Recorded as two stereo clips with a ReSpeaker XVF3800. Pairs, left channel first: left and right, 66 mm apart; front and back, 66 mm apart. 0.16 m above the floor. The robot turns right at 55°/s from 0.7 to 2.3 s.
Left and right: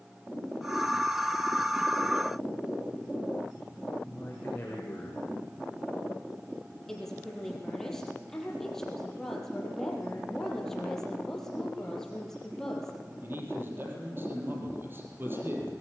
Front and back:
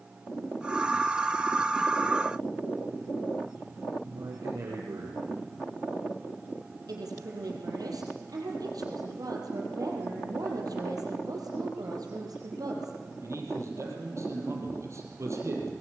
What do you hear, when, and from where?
4.0 s a man speaking: 155° left, 4.5 m
6.9 s a woman speaking: 175° left, 5 m
13.2 s a man speaking: 140° right, 5 m